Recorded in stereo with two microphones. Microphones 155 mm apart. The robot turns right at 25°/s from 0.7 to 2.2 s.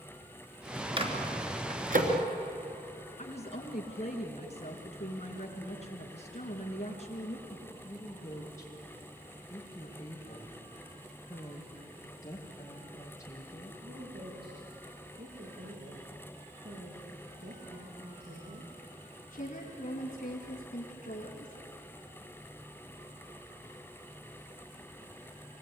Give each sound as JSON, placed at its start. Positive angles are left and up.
{"t": 1.0, "sound": "a microwave", "side_deg": -30, "distance_m": 3.0}
{"t": 3.2, "sound": "a woman speaking", "side_deg": 40, "distance_m": 3.5}
{"t": 7.8, "sound": "a woman speaking", "side_deg": 20, "distance_m": 5.5}
{"t": 13.8, "sound": "a woman speaking", "side_deg": -85, "distance_m": 8.0}
{"t": 19.3, "sound": "a woman speaking", "side_deg": 50, "distance_m": 2.5}